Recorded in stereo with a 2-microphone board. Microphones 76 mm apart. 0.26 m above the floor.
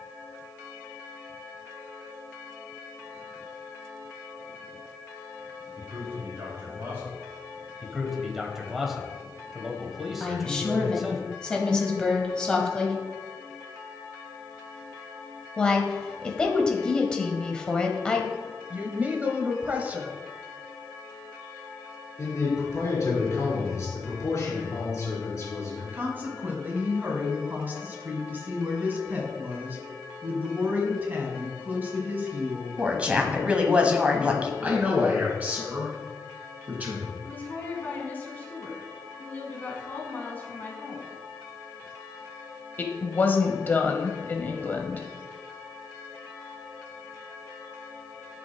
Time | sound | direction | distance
5.8 | a man speaking | 30° right (ahead or behind) | 2.5 m
7.8 | a man speaking | 5° right (ahead or behind) | 1.4 m
10.2 | a woman speaking | 10° left (ahead or behind) | 1.4 m
15.6 | a woman speaking | 10° left (ahead or behind) | 1.1 m
18.7 | a woman speaking | 20° right (ahead or behind) | 1.2 m
22.2 | a man speaking | 40° left (ahead or behind) | 2.5 m
25.9 | a woman speaking | 25° right (ahead or behind) | 1.8 m
32.8 | a woman speaking | 15° right (ahead or behind) | 1.3 m
34.6 | a man speaking | 20° right (ahead or behind) | 2.5 m
37.2 | a woman speaking | 25° left (ahead or behind) | 2 m
42.8 | a woman speaking | 25° left (ahead or behind) | 0.9 m